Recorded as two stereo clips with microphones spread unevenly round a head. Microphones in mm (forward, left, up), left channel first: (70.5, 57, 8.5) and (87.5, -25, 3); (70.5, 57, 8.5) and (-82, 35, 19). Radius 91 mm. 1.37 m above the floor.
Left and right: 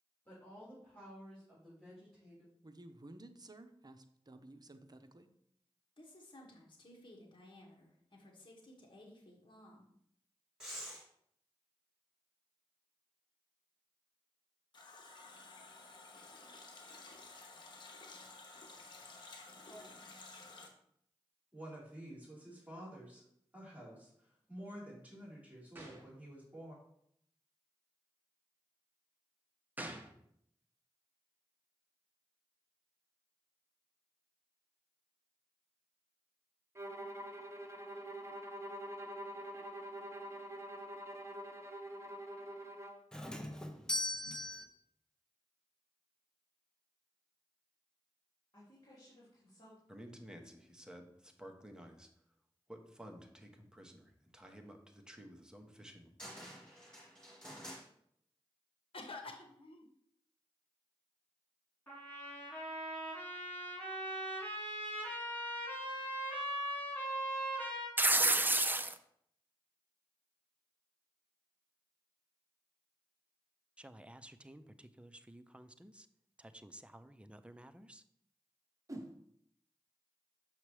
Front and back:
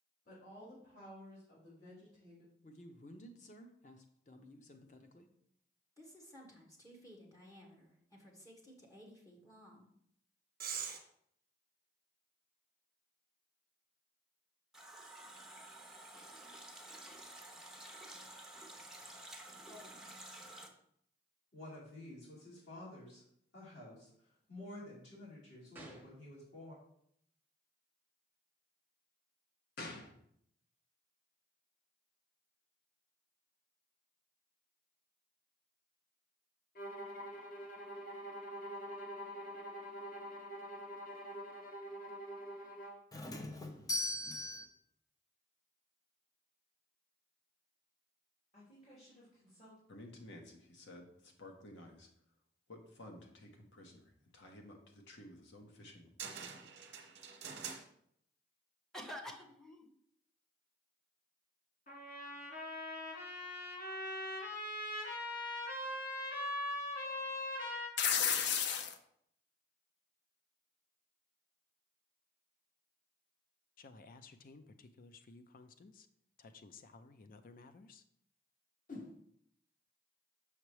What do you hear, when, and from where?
0.2 s a woman speaking: 35° left, 4.5 m; by 2.5 s 5° left, 4.5 m
2.6 s a man speaking: 40° right, 0.7 m
6.0 s a woman speaking: 75° left, 1.4 m
10.6 s breathing: 165° right, 1.0 m
14.7 s a running tap: 105° left, 0.9 m
19.7 s a drawer: 70° left, 3.5 m
21.5 s a woman speaking: 5° right, 4 m
25.8 s a gunshot: 120° right, 0.8 m
29.8 s a gunshot: 10° right, 0.9 m
36.8 s a violin: 25° right, 1.0 m
43.1 s a doorbell: 25° left, 0.8 m
48.5 s a woman speaking: 55° left, 3 m
49.9 s a man speaking: 5° left, 1.3 m
56.2 s a cupboard door: 170° right, 0.9 m
58.9 s a cough: 95° left, 1.1 m
61.9 s a trumpet: 35° left, 3 m
68.0 s tearing paper: 10° right, 0.5 m
73.8 s a woman speaking: 5° right, 0.5 m
78.9 s a whoosh: 30° right, 1.0 m